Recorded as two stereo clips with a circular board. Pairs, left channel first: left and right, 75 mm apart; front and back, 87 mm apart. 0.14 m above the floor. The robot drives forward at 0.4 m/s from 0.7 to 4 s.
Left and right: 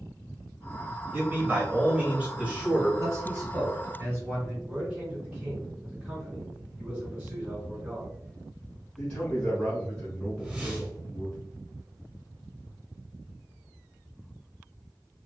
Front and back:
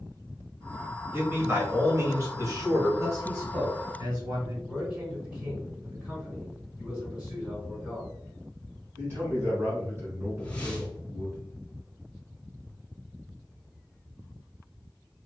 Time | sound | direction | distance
1.1 | a man speaking | 140° right | 1.5 m
3.0 | a man speaking | 135° right | 2.0 m
4.7 | a man speaking | 130° right | 1.7 m
9.0 | a man speaking | 155° left | 1.4 m
10.4 | a whoosh | 40° right | 0.7 m